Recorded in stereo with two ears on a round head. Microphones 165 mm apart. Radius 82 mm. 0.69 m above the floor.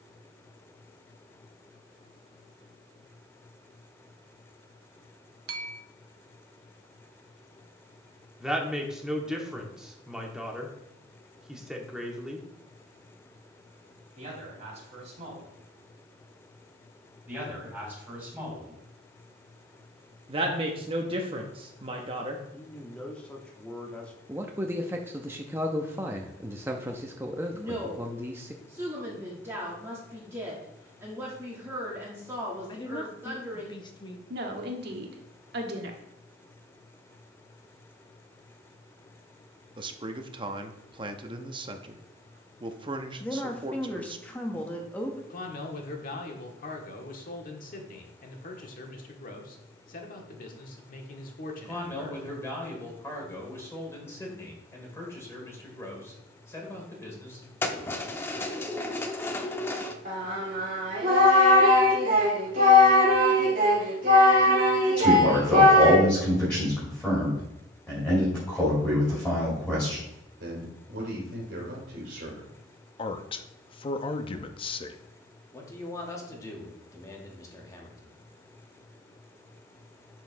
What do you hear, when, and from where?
5.5 s a bell: 60° right (ahead or behind), 0.8 m
8.4 s a woman speaking: 5° right (ahead or behind), 1.4 m
14.1 s a man speaking: 40° right (ahead or behind), 4 m
17.2 s a man speaking: 10° right (ahead or behind), 4.5 m
20.3 s a woman speaking: 30° right (ahead or behind), 0.8 m
22.5 s a man speaking: 5° left (ahead or behind), 1.1 m
24.3 s a man speaking: 15° right (ahead or behind), 0.6 m
27.5 s a woman speaking: 15° right (ahead or behind), 1.4 m
32.7 s a woman speaking: 25° left (ahead or behind), 0.9 m
34.3 s a woman speaking: 60° right (ahead or behind), 1.4 m
39.8 s a man speaking: 25° right (ahead or behind), 0.7 m
43.2 s a woman speaking: 10° left (ahead or behind), 1.0 m
45.3 s a man speaking: 50° left (ahead or behind), 1.5 m
51.6 s a man speaking: 15° left (ahead or behind), 2.5 m
57.6 s keys jangling: 15° left (ahead or behind), 0.7 m
60.0 s singing: 50° right (ahead or behind), 2 m
65.0 s a man speaking: 5° left (ahead or behind), 2.5 m
70.4 s a man speaking: 65° right (ahead or behind), 3 m
73.0 s a man speaking: 30° left (ahead or behind), 0.6 m
75.5 s a man speaking: 20° left (ahead or behind), 1.4 m